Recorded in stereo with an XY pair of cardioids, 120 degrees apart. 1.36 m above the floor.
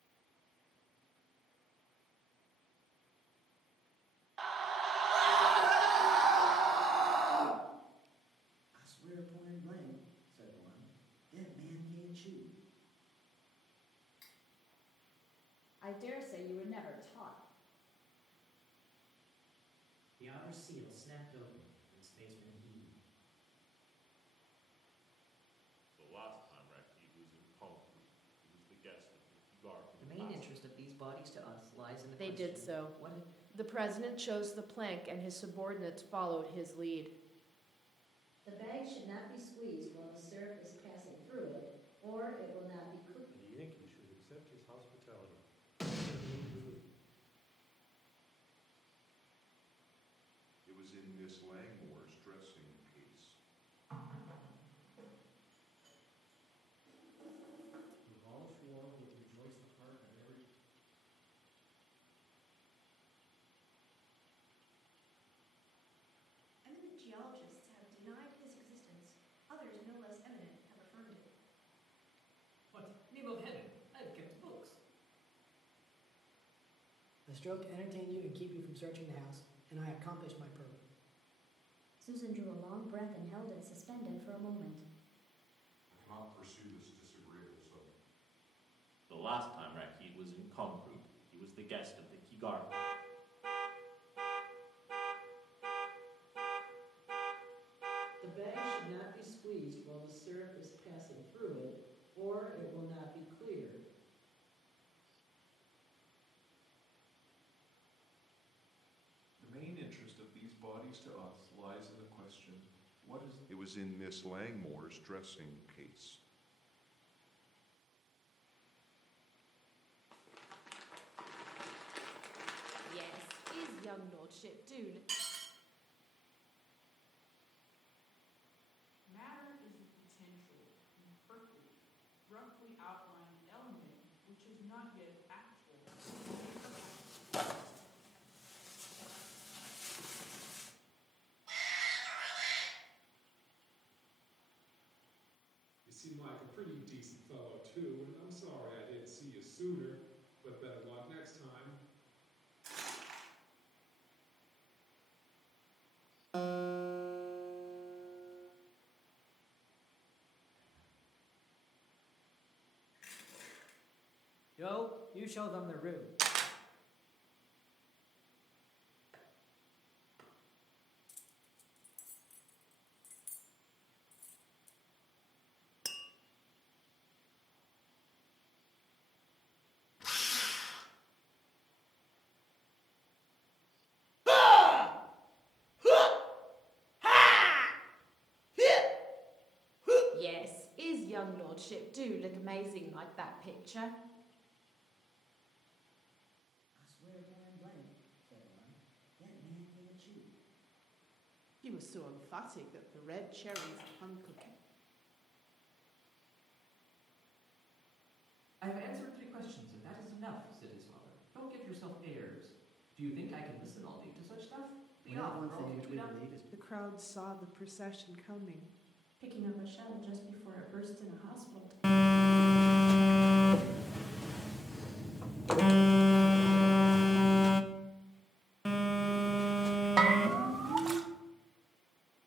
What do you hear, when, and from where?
4.4 s a scream: 30° right, 0.9 m; by 7.5 s 80° right, 2.5 m
8.7 s a man speaking: 60° right, 2 m
14.2 s cutlery clinking: 55° left, 2 m
15.8 s a woman speaking: 55° left, 1.0 m
20.2 s a man speaking: 65° right, 4 m
26.0 s a man speaking: 25° right, 1.4 m
30.0 s a man speaking: 60° right, 1.2 m
32.2 s a woman speaking: 25° right, 0.7 m
38.5 s a woman speaking: 60° right, 2.5 m
43.3 s a man speaking: 5° left, 1.2 m
45.8 s an explosion: 10° left, 0.8 m
50.7 s a man speaking: 40° right, 1.5 m
53.9 s a running tap: 35° right, 1.0 m
58.1 s a man speaking: 60° right, 3 m
66.6 s a woman speaking: 60° right, 2.5 m
72.7 s a man speaking: 60° right, 3 m
77.3 s a man speaking: 30° right, 1.3 m
82.0 s a woman speaking: 45° right, 1.4 m
85.9 s a man speaking: 70° right, 4 m
89.1 s a man speaking: 65° right, 1.2 m
92.7 s an alarm: 45° right, 0.9 m
98.2 s a woman speaking: 70° right, 4 m
109.4 s a man speaking: 45° right, 2 m
113.5 s a man speaking: 5° right, 0.6 m
120.1 s a rattle: 5° left, 0.7 m
122.9 s a woman speaking: 30° right, 0.8 m
125.1 s dishes clattering: 40° right, 1.4 m
129.1 s a woman speaking: 70° left, 2.5 m
135.9 s tearing paper: 20° left, 0.7 m
141.5 s a shout: 65° right, 3.5 m
145.9 s a man speaking: 65° right, 4 m
152.6 s crumpling: 65° right, 3.5 m
156.3 s a guitar: 35° right, 0.8 m
160.6 s whispering: 60° right, 2.5 m
162.9 s crushing: 65° left, 2.5 m
164.6 s a man speaking: 35° left, 0.7 m
166.2 s a camera shutter: 70° right, 0.6 m
169.1 s chopping: 50° right, 1.8 m
171.1 s keys jangling: 25° left, 0.6 m
175.8 s tapping: straight ahead, 0.6 m
180.0 s a drill: 40° left, 1.0 m
184.3 s a scream: straight ahead, 0.8 m
190.1 s a woman speaking: 30° right, 1.0 m
196.8 s a man speaking: 55° right, 1.4 m
201.6 s a woman speaking: 40° right, 0.9 m
203.5 s a splash: 60° left, 2 m
208.6 s a man speaking: 65° right, 3 m
215.1 s a man speaking: 65° right, 0.6 m
216.5 s a woman speaking: 15° left, 0.7 m
219.2 s a woman speaking: 65° right, 2.5 m
221.8 s a phone buzzing: 5° left, 0.5 m
228.7 s a phone buzzing: 5° left, 0.8 m
230.0 s a bell: 30° right, 0.8 m